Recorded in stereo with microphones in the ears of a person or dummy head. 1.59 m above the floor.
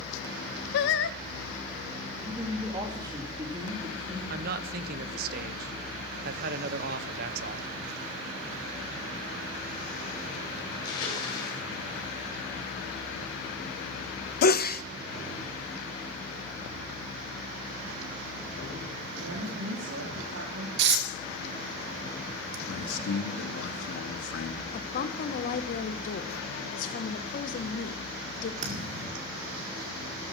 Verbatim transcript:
I'm not thinking of the stage. I've had another offer, that's all. A bump on the library door. It's from an opposing me. Dick.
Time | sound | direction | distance
0.7 | singing | 75° left (ahead or behind) | 0.6 m
2.2 | a man speaking | 20° right (ahead or behind) | 3.5 m
4.3 | a man speaking | 60° right (ahead or behind) | 1.2 m
10.7 | crushing | 20° left (ahead or behind) | 6 m
14.4 | a sneeze | 55° left (ahead or behind) | 0.5 m
19.2 | a woman speaking | 80° right | 4 m
20.8 | tearing paper | 65° right (ahead or behind) | 1.4 m
22.7 | a man speaking | 75° left (ahead or behind) | 2 m
24.7 | a woman speaking | 45° left (ahead or behind) | 1.0 m
28.6 | a thud | 35° right (ahead or behind) | 2 m